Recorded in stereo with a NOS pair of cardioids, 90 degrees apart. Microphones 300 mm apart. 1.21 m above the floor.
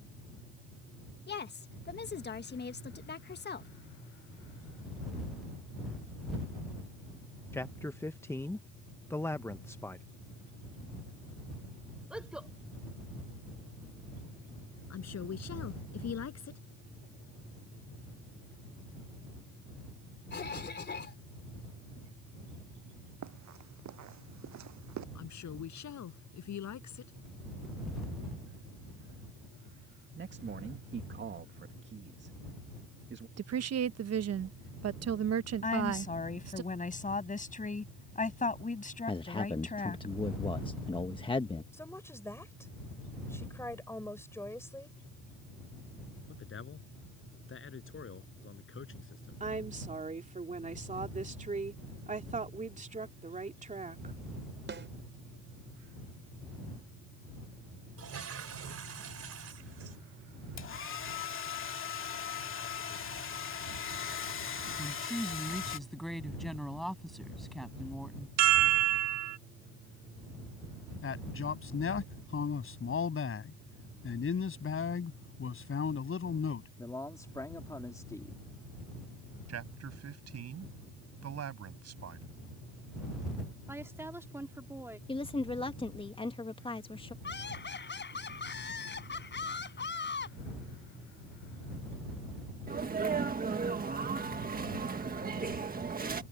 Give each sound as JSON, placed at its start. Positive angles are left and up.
{"t": 1.3, "sound": "a woman speaking", "azimuth_deg": 35}
{"t": 7.5, "sound": "a man speaking", "azimuth_deg": 10}
{"t": 12.1, "sound": "a woman speaking", "azimuth_deg": -5}
{"t": 14.9, "sound": "a woman speaking", "azimuth_deg": 55}
{"t": 20.3, "sound": "a cough", "azimuth_deg": 35}
{"t": 23.2, "sound": "running footsteps", "azimuth_deg": -70}
{"t": 25.1, "sound": "a woman speaking", "azimuth_deg": 65}
{"t": 30.1, "sound": "a man speaking", "azimuth_deg": -40}
{"t": 33.4, "sound": "a woman speaking", "azimuth_deg": -55}
{"t": 35.6, "sound": "a woman speaking", "azimuth_deg": 25}
{"t": 39.1, "sound": "a man speaking", "azimuth_deg": 15}
{"t": 41.7, "sound": "a woman speaking", "azimuth_deg": 10}
{"t": 46.3, "sound": "a man speaking", "azimuth_deg": 40}
{"t": 49.4, "sound": "a woman speaking", "azimuth_deg": -25}
{"t": 54.7, "sound": "a snare drum", "azimuth_deg": -40}
{"t": 58.0, "sound": "a toilet flushing", "azimuth_deg": -50}
{"t": 60.6, "sound": "a hair dryer", "azimuth_deg": 45}
{"t": 64.8, "sound": "a woman speaking", "azimuth_deg": 0}
{"t": 68.4, "sound": "a chime", "azimuth_deg": -65}
{"t": 71.0, "sound": "a man speaking", "azimuth_deg": 45}
{"t": 76.8, "sound": "a man speaking", "azimuth_deg": 10}
{"t": 79.5, "sound": "a man speaking", "azimuth_deg": -55}
{"t": 83.7, "sound": "a woman speaking", "azimuth_deg": -10}
{"t": 85.1, "sound": "a woman speaking", "azimuth_deg": 20}
{"t": 87.2, "sound": "laughter", "azimuth_deg": 35}
{"t": 92.7, "sound": "a sneeze", "azimuth_deg": -30}